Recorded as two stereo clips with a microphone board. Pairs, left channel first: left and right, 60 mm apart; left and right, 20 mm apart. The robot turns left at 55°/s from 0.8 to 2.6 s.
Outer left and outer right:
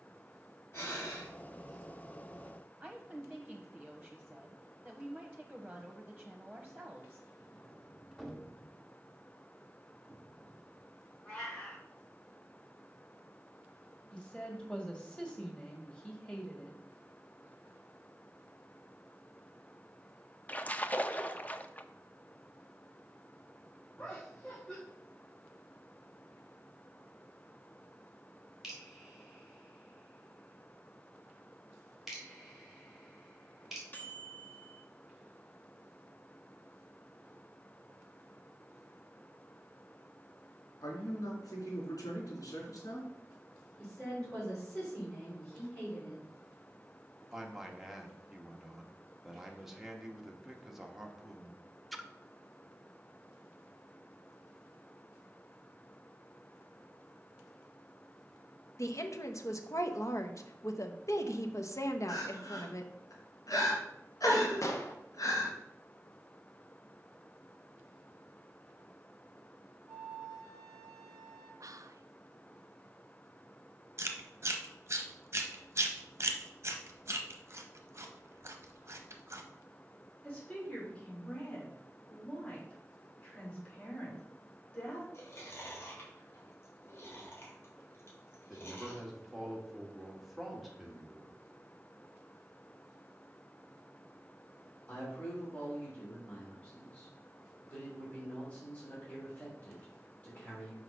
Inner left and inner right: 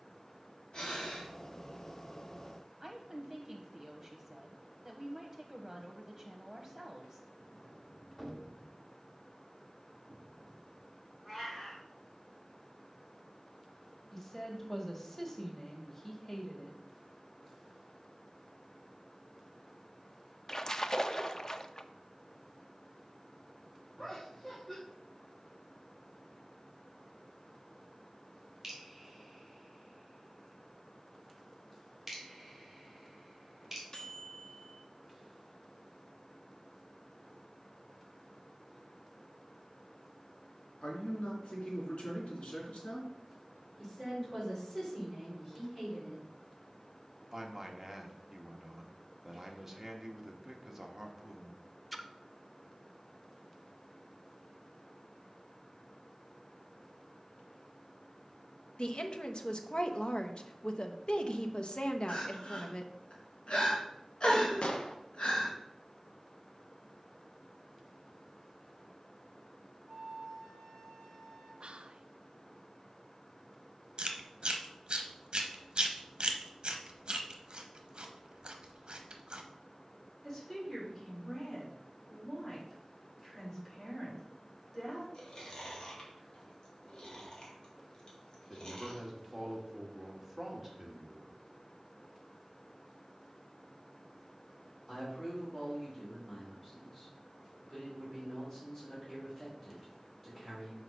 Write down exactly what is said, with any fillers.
I've been thinking, Theo, she said, that we might take a run over the channel ourselves. He said 'twas a sissy name and he hated it. Are you not thinking of returning to the circus now? He said 'twas a sissy name and he hated it. I might add, he went on, that I'm as handy with a pick as a harpoon. The entrance was quite large, with a big heap of sand out in front of it. His figure became red, white, transparent, death. It never has a fall of full-grown frogs been moved. I approve of all you do in my absence, but it would be nonsense and appear affected to carry you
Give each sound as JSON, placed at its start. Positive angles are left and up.
{"t": 0.7, "sound": "breathing", "side_deg": 45, "distance_m": 4.5}
{"t": 2.8, "sound": "a woman speaking", "side_deg": -15, "distance_m": 0.9}
{"t": 7.4, "sound": "a sliding door", "side_deg": 5, "distance_m": 1.4}
{"t": 11.2, "sound": "a cat meowing", "side_deg": 20, "distance_m": 4.0}
{"t": 14.1, "sound": "a woman speaking", "side_deg": 20, "distance_m": 1.5}
{"t": 20.5, "sound": "a splash", "side_deg": 25, "distance_m": 0.5}
{"t": 24.0, "sound": "laughter", "side_deg": 20, "distance_m": 2.5}
{"t": 28.6, "sound": "dripping", "side_deg": -5, "distance_m": 3.0}
{"t": 33.9, "sound": "a microwave", "side_deg": 30, "distance_m": 1.3}
{"t": 40.8, "sound": "a man speaking", "side_deg": 75, "distance_m": 3.0}
{"t": 43.8, "sound": "a woman speaking", "side_deg": 20, "distance_m": 4.0}
{"t": 47.3, "sound": "a man speaking", "side_deg": -5, "distance_m": 1.3}
{"t": 51.9, "sound": "a splash", "side_deg": 0, "distance_m": 0.6}
{"t": 58.8, "sound": "a woman speaking", "side_deg": 60, "distance_m": 0.9}
{"t": 62.1, "sound": "crying", "side_deg": 65, "distance_m": 2.5}
{"t": 64.6, "sound": "an explosion", "side_deg": 60, "distance_m": 1.0}
{"t": 69.9, "sound": "a flute", "side_deg": 10, "distance_m": 4.5}
{"t": 71.6, "sound": "whispering", "side_deg": -65, "distance_m": 0.5}
{"t": 74.0, "sound": "chewing", "side_deg": -45, "distance_m": 1.0}
{"t": 80.2, "sound": "a woman speaking", "side_deg": 20, "distance_m": 4.0}
{"t": 85.1, "sound": "chewing", "side_deg": 45, "distance_m": 2.5}
{"t": 88.5, "sound": "a man speaking", "side_deg": 0, "distance_m": 2.0}
{"t": 94.9, "sound": "a man speaking", "side_deg": 25, "distance_m": 3.0}